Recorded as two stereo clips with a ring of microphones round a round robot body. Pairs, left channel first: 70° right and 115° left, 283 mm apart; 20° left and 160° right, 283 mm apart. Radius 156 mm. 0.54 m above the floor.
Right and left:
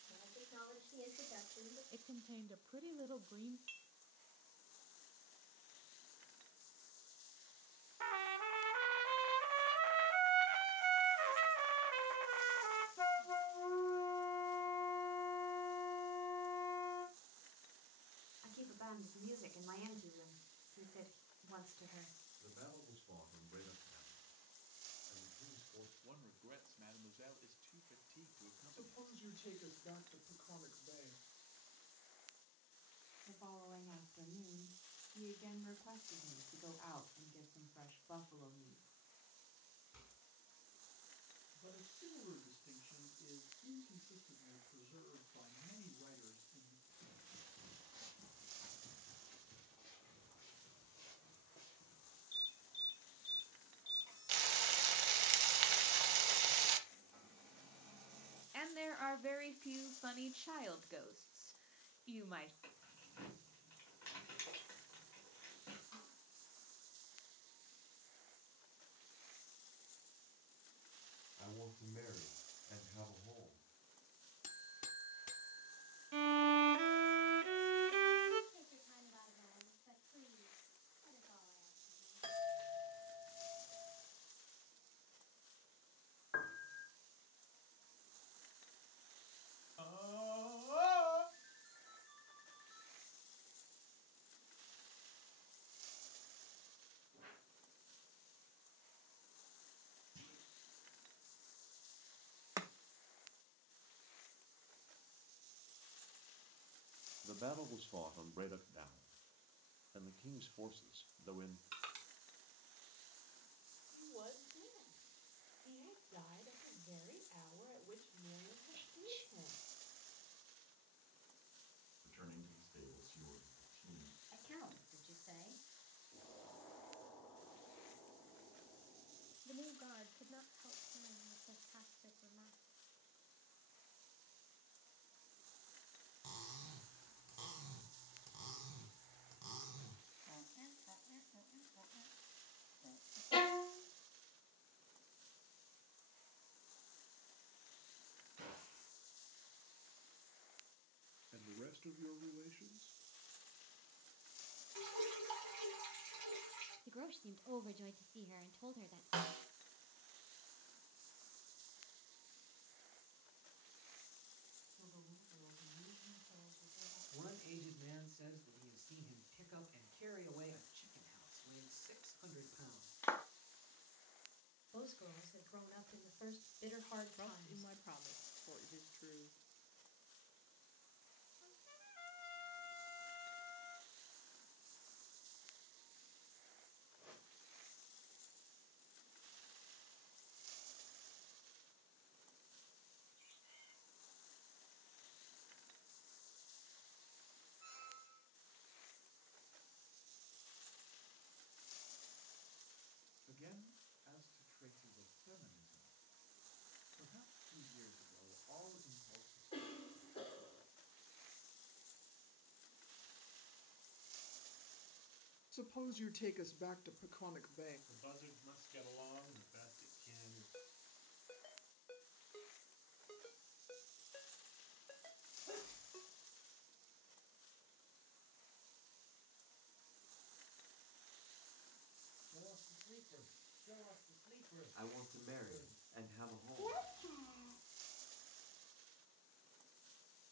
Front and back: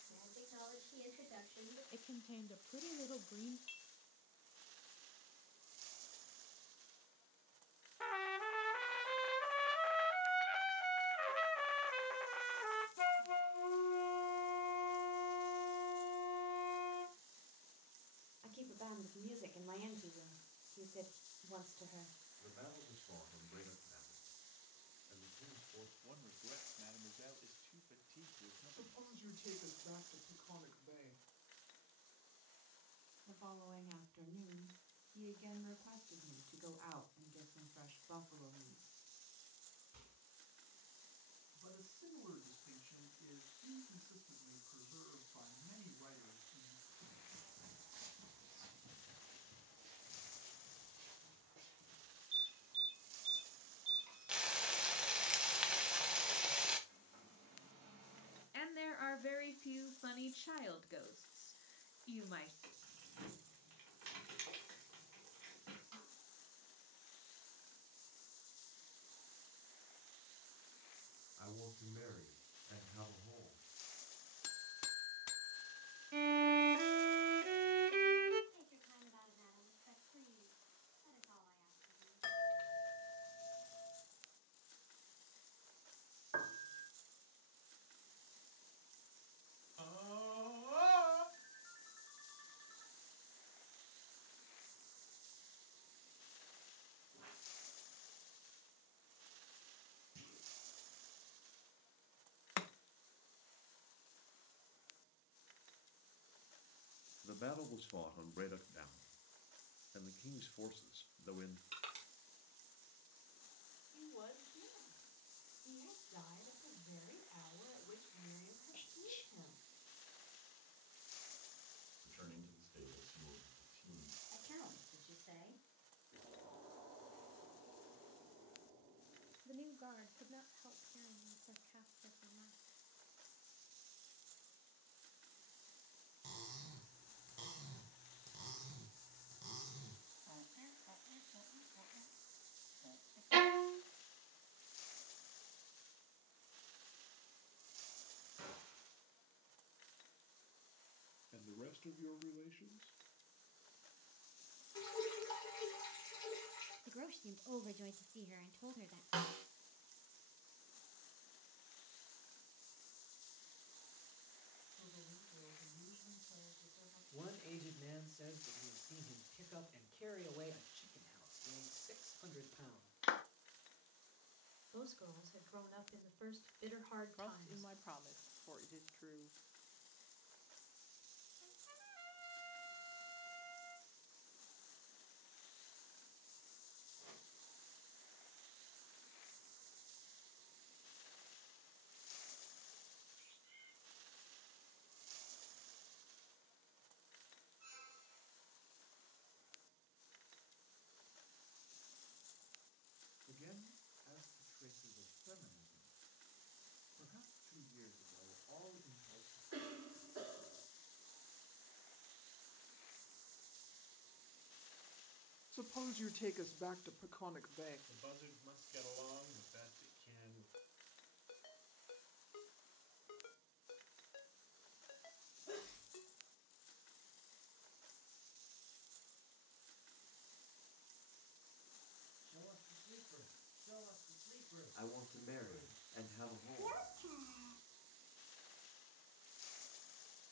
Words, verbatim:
Can't acknowledge the introduction. It contained a pretty little green... I keep a band of music in my anteroom, Sue said once to her. The battle was fought on Great Upton, and the king's force... One regrets Mademoiselle is too fatigued to accompany us. Suppose you take us back to Peconic Bay. The following afternoon, he again requested me to go out and get some fresh buffalo meat. But a similar distinction is inconsistently preserved by many writers in... And there are very few funny child ghosts. You might... I want to marry and have a home. Take your time about it, madam, but please, that is all I ask of you. Oh! The battle was fought on Braddock Down, and the king's forces, though in... He was dead. He had died at the very hour at which Miriam had seen him. Returning to the stables, he ordered the team. A cow, did you say? The new guard could not help hearing the sarcastic remark. And the rest of your relations? The Grosh seemed overjoyed to see her and told her that... So the little girls amuse themselves with her now? One aged man says that he has seen him pick up and carry away a chicken house weighing six hundred pounds. Those girls had grown up in the first bitter hard times. Trust in my promise, for it is true. Again, as to traces of feminism, perhaps two years ago, all impulse... Suppose you take us back to Peconic Bay. The buzzard must get along the best it can with... Show us the sleeper. Show us the sleeper. I want to marry and have a home. Your cat.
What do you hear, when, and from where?
0.1 s a woman speaking: 140° right, 3.5 m; by 1.8 s 175° right, 3 m
1.9 s a woman speaking: 60° left, 0.6 m
3.7 s dishes clattering: 90° left, 0.9 m
8.0 s a trumpet: 110° left, 0.8 m
13.0 s a flute: 15° left, 0.7 m
18.4 s a woman speaking: 135° left, 1.9 m
22.4 s a man speaking: 160° left, 2.5 m
26.0 s a man speaking: 160° left, 1.2 m
28.7 s a woman speaking: 135° right, 2.5 m
33.3 s a woman speaking: 150° right, 1.6 m
39.9 s a microwave: 160° right, 6.5 m
41.5 s a man speaking: 135° right, 5.5 m
46.9 s footsteps: 165° left, 1.4 m; by 52.2 s 145° right, 4.5 m
52.3 s an alarm: 170° right, 3.5 m
54.3 s frying: 115° left, 0.7 m
56.9 s a hair dryer: 155° right, 3 m
58.5 s a woman speaking: 25° left, 0.9 m
62.6 s keys jangling: 150° right, 4 m
65.9 s a snare drum: 145° right, 3 m
71.4 s a man speaking: 130° right, 4.5 m
74.4 s a buzzer: 5° right, 0.6 m
76.1 s a violin: 150° left, 0.6 m
78.5 s a woman speaking: 145° right, 4.5 m
82.2 s a chime: 40° left, 2.0 m
86.3 s a piano: 105° right, 0.7 m
89.8 s a scream: 145° right, 4 m
91.3 s a ringtone: 125° right, 3 m
97.1 s a whoosh: 175° left, 3 m
100.2 s a clunk: 170° right, 2.5 m
102.6 s chopping: 35° left, 0.7 m
107.2 s a man speaking: 50° left, 0.8 m
111.7 s crushing: 135° left, 2 m
113.9 s a woman speaking: 50° left, 2.5 m
118.7 s whispering: 75° left, 1.2 m
122.0 s a man speaking: 160° right, 6 m
124.3 s a woman speaking: 160° right, 4 m
126.1 s an explosion: 150° right, 2.5 m
129.4 s a woman speaking: straight behind, 1.3 m
136.2 s cutlery clinking: 145° left, 1.6 m
140.3 s a squeak: 155° right, 0.9 m
143.3 s a violin: 140° right, 0.6 m
148.4 s a gunshot: 175° left, 2.5 m
151.3 s a man speaking: 75° left, 0.8 m
154.8 s dripping: 100° left, 2 m
156.9 s a woman speaking: 165° left, 0.7 m
159.1 s a snare drum: 160° left, 1.0 m
164.7 s a woman speaking: 175° right, 4.5 m
167.1 s a man speaking: 115° left, 2 m
173.0 s a clap: 10° left, 0.5 m
174.7 s a woman speaking: 125° right, 1.8 m
177.1 s a woman speaking: 60° right, 0.7 m
181.4 s a trumpet: 125° right, 1.4 m
187.0 s a whoosh: 165° right, 1.8 m
193.2 s a bird: 140° right, 4.5 m
197.6 s a squeak: 175° left, 3.5 m
203.3 s a man speaking: 160° left, 2.0 m
209.5 s a cough: 135° right, 1.6 m
215.5 s a woman speaking: 60° right, 0.8 m
217.9 s a man speaking: 120° right, 1.6 m
220.5 s a ringtone: 20° left, 1.1 m
225.5 s a sneeze: 95° left, 2.5 m
232.2 s a man speaking: 130° right, 4.5 m
234.8 s a man speaking: 70° left, 1.5 m
236.6 s a child speaking: 140° right, 1.4 m